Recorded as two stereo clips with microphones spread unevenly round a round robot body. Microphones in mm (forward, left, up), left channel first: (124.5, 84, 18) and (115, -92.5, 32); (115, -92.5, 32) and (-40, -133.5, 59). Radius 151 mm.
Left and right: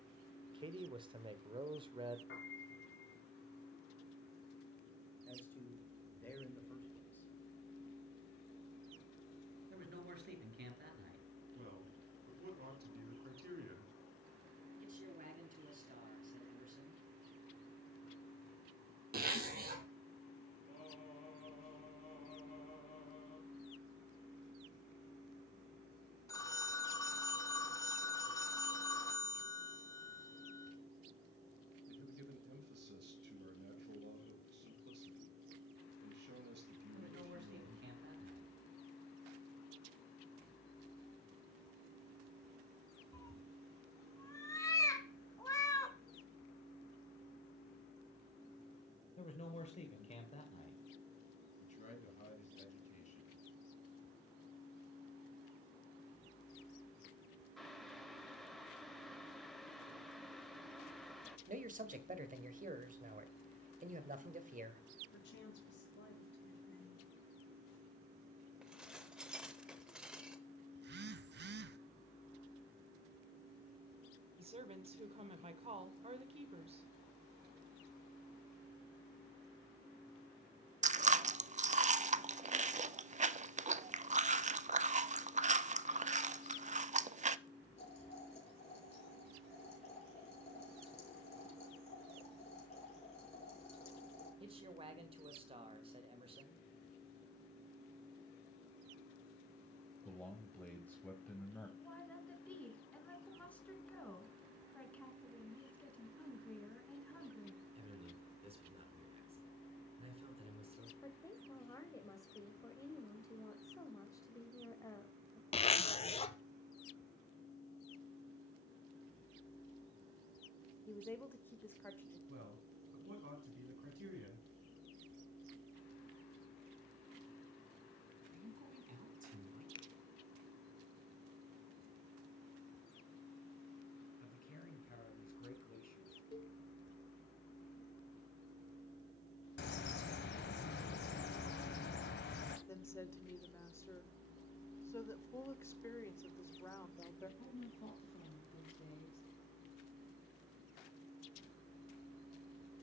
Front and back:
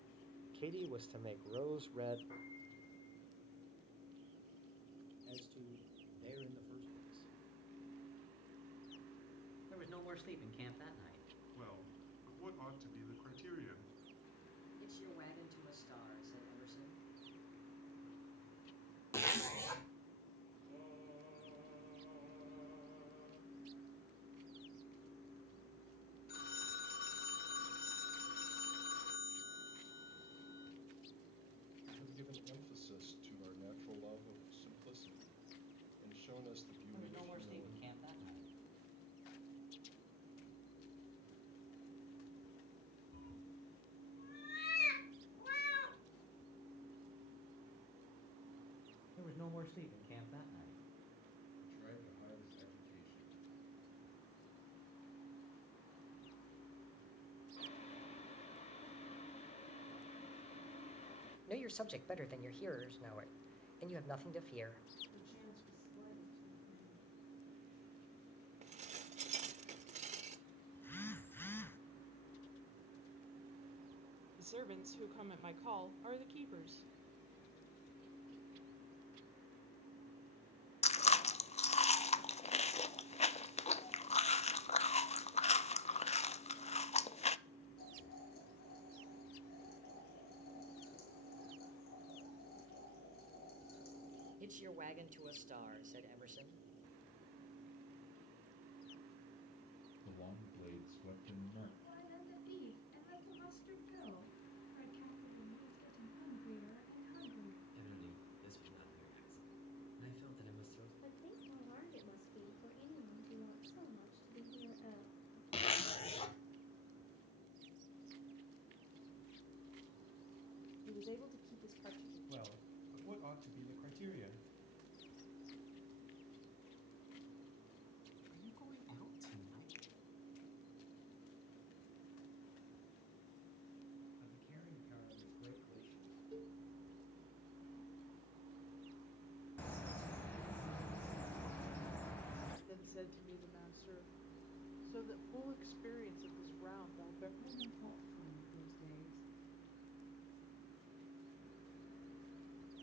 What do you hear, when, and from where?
0.5 s a man speaking: 130° right, 0.9 m
2.3 s a piano: 85° left, 4 m
5.3 s a man speaking: 150° left, 1.7 m
9.7 s a man speaking: 70° right, 5 m
11.6 s a man speaking: 65° right, 5 m
14.8 s a man speaking: 50° right, 5.5 m
19.1 s a zipper: 60° right, 3 m
20.7 s singing: 40° left, 6 m
26.3 s a phone ringing: 15° left, 1.8 m
31.9 s a man speaking: 110° right, 2.5 m
36.9 s a man speaking: 110° right, 3.5 m
43.1 s a cat meowing: 15° left, 2.5 m
49.2 s a man speaking: 70° left, 1.8 m
51.6 s a man speaking: 40° left, 7 m
57.6 s boiling: straight ahead, 2 m
61.5 s a man speaking: 60° right, 1.9 m
65.1 s a woman speaking: 80° left, 5 m
68.6 s dishes clattering: 175° left, 0.6 m
70.8 s a phone buzzing: 65° right, 0.6 m
74.4 s a woman speaking: 130° right, 1.1 m
80.8 s chewing: 40° right, 0.7 m
87.8 s boiling: 35° left, 5.5 m
94.4 s a man speaking: 145° right, 1.5 m
100.0 s a man speaking: 10° left, 2 m
101.8 s a woman speaking: 5° left, 4 m
107.8 s a man speaking: 35° right, 5 m
111.0 s a woman speaking: 25° left, 2.0 m
115.5 s a zipper: 45° left, 1.0 m
120.9 s a woman speaking: 20° left, 1.2 m
122.3 s a man speaking: 120° right, 3.5 m
128.3 s a woman speaking: 50° right, 3.5 m
129.8 s a finger snap: 60° left, 0.7 m
134.2 s a man speaking: 55° left, 3.5 m
136.3 s a cowbell: 135° left, 1.0 m
139.6 s a bird: 90° left, 1.1 m
142.7 s a woman speaking: 45° left, 1.3 m
147.4 s a woman speaking: 35° left, 5 m